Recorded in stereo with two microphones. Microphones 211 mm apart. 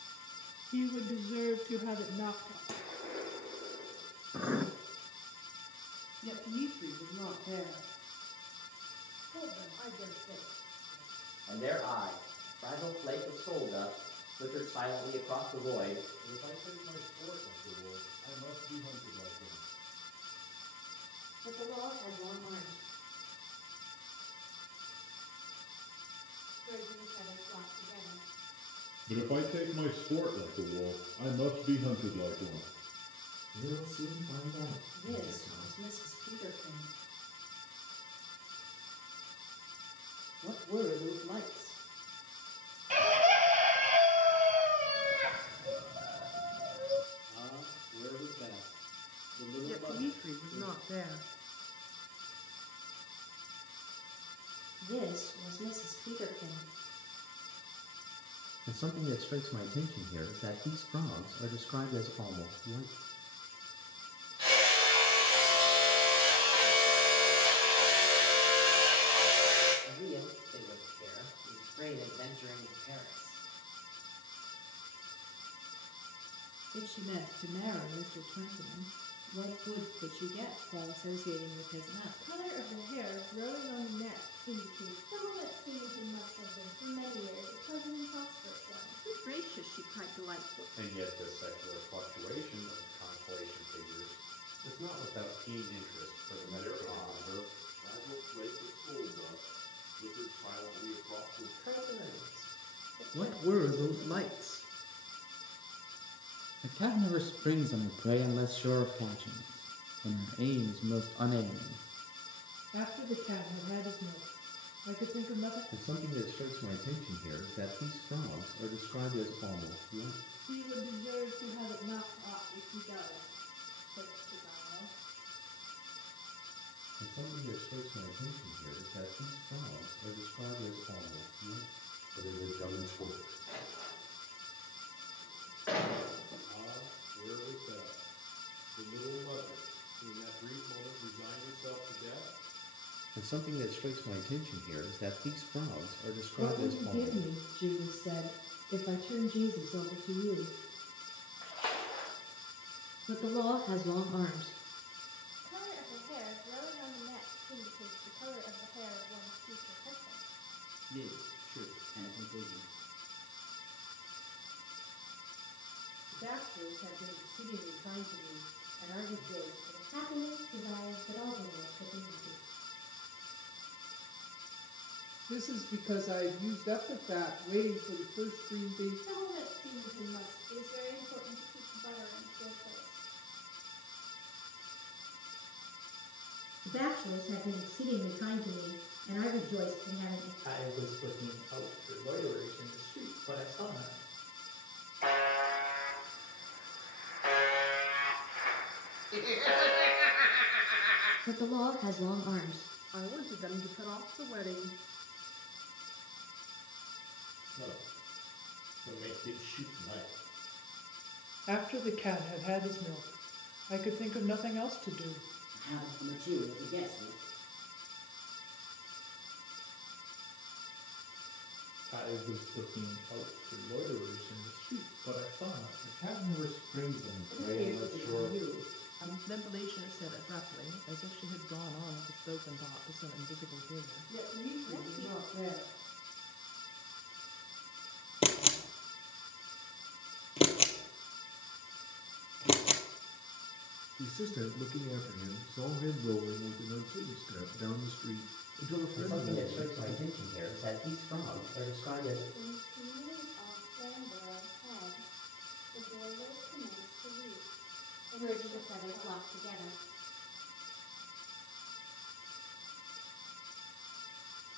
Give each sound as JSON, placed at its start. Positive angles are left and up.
{"t": 0.7, "sound": "a woman speaking", "side_deg": 40, "distance_m": 1.5}
{"t": 2.7, "sound": "a gunshot", "side_deg": -15, "distance_m": 3.5}
{"t": 4.3, "sound": "writing", "side_deg": -10, "distance_m": 0.9}
{"t": 6.2, "sound": "a woman speaking", "side_deg": 25, "distance_m": 2.5}
{"t": 9.3, "sound": "a woman speaking", "side_deg": 0, "distance_m": 6.0}
{"t": 11.5, "sound": "a man speaking", "side_deg": 15, "distance_m": 5.5}
{"t": 16.2, "sound": "a man speaking", "side_deg": 30, "distance_m": 7.0}
{"t": 21.4, "sound": "a woman speaking", "side_deg": 20, "distance_m": 7.5}
{"t": 26.7, "sound": "a woman speaking", "side_deg": 30, "distance_m": 5.5}
{"t": 29.1, "sound": "a man speaking", "side_deg": -40, "distance_m": 2.0}
{"t": 33.5, "sound": "a man speaking", "side_deg": -35, "distance_m": 3.5}
{"t": 35.0, "sound": "a woman speaking", "side_deg": 25, "distance_m": 6.0}
{"t": 40.4, "sound": "a man speaking", "side_deg": -20, "distance_m": 3.0}
{"t": 42.9, "sound": "a bird", "side_deg": -40, "distance_m": 0.6}
{"t": 47.3, "sound": "a man speaking", "side_deg": 35, "distance_m": 2.5}
{"t": 49.6, "sound": "a woman speaking", "side_deg": 0, "distance_m": 1.1}
{"t": 54.8, "sound": "a woman speaking", "side_deg": -5, "distance_m": 4.5}
{"t": 58.7, "sound": "a man speaking", "side_deg": -20, "distance_m": 1.4}
{"t": 64.4, "sound": "hammering", "side_deg": -20, "distance_m": 3.5}
{"t": 69.8, "sound": "a man speaking", "side_deg": 25, "distance_m": 6.0}
{"t": 76.7, "sound": "a woman speaking", "side_deg": -30, "distance_m": 1.8}
{"t": 82.2, "sound": "a woman speaking", "side_deg": 40, "distance_m": 1.7}
{"t": 85.1, "sound": "a woman speaking", "side_deg": -45, "distance_m": 3.5}
{"t": 89.0, "sound": "a woman speaking", "side_deg": -10, "distance_m": 1.2}
{"t": 90.8, "sound": "a man speaking", "side_deg": -20, "distance_m": 4.5}
{"t": 96.4, "sound": "a man speaking", "side_deg": 35, "distance_m": 5.5}
{"t": 101.6, "sound": "a woman speaking", "side_deg": -60, "distance_m": 4.5}
{"t": 103.1, "sound": "a man speaking", "side_deg": 0, "distance_m": 1.2}
{"t": 106.6, "sound": "a man speaking", "side_deg": -25, "distance_m": 1.3}
{"t": 112.7, "sound": "a woman speaking", "side_deg": -65, "distance_m": 2.5}
{"t": 115.7, "sound": "a man speaking", "side_deg": -45, "distance_m": 1.6}
{"t": 120.5, "sound": "a woman speaking", "side_deg": -25, "distance_m": 3.0}
{"t": 127.0, "sound": "a man speaking", "side_deg": -60, "distance_m": 2.5}
{"t": 132.2, "sound": "a man speaking", "side_deg": 25, "distance_m": 5.0}
{"t": 133.5, "sound": "a door slam", "side_deg": 10, "distance_m": 7.5}
{"t": 136.5, "sound": "a man speaking", "side_deg": -30, "distance_m": 5.5}
{"t": 143.2, "sound": "a man speaking", "side_deg": -45, "distance_m": 1.9}
{"t": 146.4, "sound": "a woman speaking", "side_deg": 25, "distance_m": 2.5}
{"t": 151.4, "sound": "a splash", "side_deg": 25, "distance_m": 4.0}
{"t": 153.1, "sound": "a woman speaking", "side_deg": 20, "distance_m": 1.6}
{"t": 155.4, "sound": "a woman speaking", "side_deg": -20, "distance_m": 3.5}
{"t": 160.9, "sound": "a man speaking", "side_deg": -40, "distance_m": 2.5}
{"t": 166.1, "sound": "a woman speaking", "side_deg": -30, "distance_m": 3.5}
{"t": 169.9, "sound": "a woman speaking", "side_deg": 50, "distance_m": 2.5}
{"t": 175.3, "sound": "a woman speaking", "side_deg": -20, "distance_m": 1.9}
{"t": 179.1, "sound": "a woman speaking", "side_deg": 35, "distance_m": 7.0}
{"t": 180.5, "sound": "a woman speaking", "side_deg": -50, "distance_m": 3.5}
{"t": 186.7, "sound": "a woman speaking", "side_deg": -75, "distance_m": 4.5}
{"t": 190.4, "sound": "a man speaking", "side_deg": -35, "distance_m": 5.5}
{"t": 195.0, "sound": "a buzzer", "side_deg": -35, "distance_m": 4.5}
{"t": 199.1, "sound": "laughter", "side_deg": -20, "distance_m": 4.5}
{"t": 201.3, "sound": "a woman speaking", "side_deg": 15, "distance_m": 1.6}
{"t": 202.9, "sound": "a woman speaking", "side_deg": -15, "distance_m": 1.3}
{"t": 207.5, "sound": "a man speaking", "side_deg": 35, "distance_m": 6.0}
{"t": 211.5, "sound": "a woman speaking", "side_deg": 5, "distance_m": 2.0}
{"t": 215.5, "sound": "a man speaking", "side_deg": -60, "distance_m": 3.0}
{"t": 221.9, "sound": "a man speaking", "side_deg": -30, "distance_m": 2.5}
{"t": 225.8, "sound": "a man speaking", "side_deg": 40, "distance_m": 5.5}
{"t": 227.3, "sound": "a woman speaking", "side_deg": -5, "distance_m": 6.5}
{"t": 229.3, "sound": "a woman speaking", "side_deg": 0, "distance_m": 1.3}
{"t": 234.1, "sound": "a woman speaking", "side_deg": 35, "distance_m": 7.5}
{"t": 238.2, "sound": "a camera shutter", "side_deg": 30, "distance_m": 1.0}
{"t": 244.0, "sound": "a man speaking", "side_deg": 5, "distance_m": 1.9}
{"t": 248.9, "sound": "a man speaking", "side_deg": -10, "distance_m": 7.5}
{"t": 252.3, "sound": "a woman speaking", "side_deg": 30, "distance_m": 5.5}
{"t": 258.2, "sound": "a woman speaking", "side_deg": 20, "distance_m": 4.5}